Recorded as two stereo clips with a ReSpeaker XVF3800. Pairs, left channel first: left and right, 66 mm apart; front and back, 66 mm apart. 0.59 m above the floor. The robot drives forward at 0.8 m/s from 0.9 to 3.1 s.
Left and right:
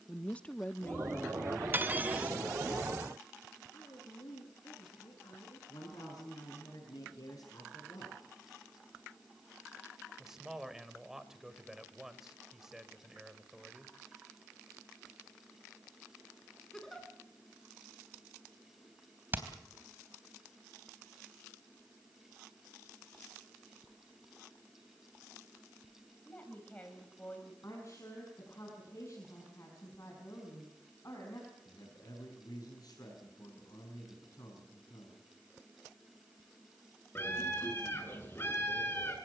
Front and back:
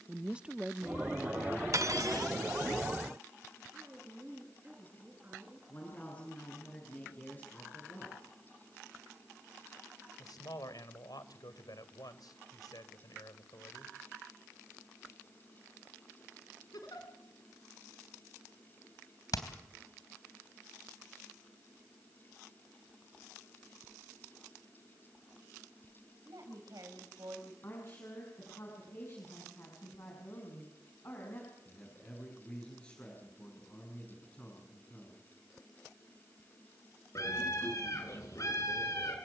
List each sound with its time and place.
0.1 s a woman speaking: 130° left, 0.6 m; by 2.7 s 175° left, 1.7 m
1.7 s cutlery clinking: 145° right, 1.0 m; by 2.3 s 155° right, 1.4 m
3.7 s a woman speaking: 115° left, 9 m
5.7 s a woman speaking: 60° left, 7 m
10.2 s a man speaking: 5° right, 2.5 m
16.7 s a giggle: 10° left, 3 m
19.3 s hammering: 30° right, 3.5 m
26.2 s a woman speaking: 160° left, 4 m
27.6 s a woman speaking: 45° left, 6.5 m
31.6 s a man speaking: 60° left, 6.5 m
37.1 s a scream: 35° left, 7.5 m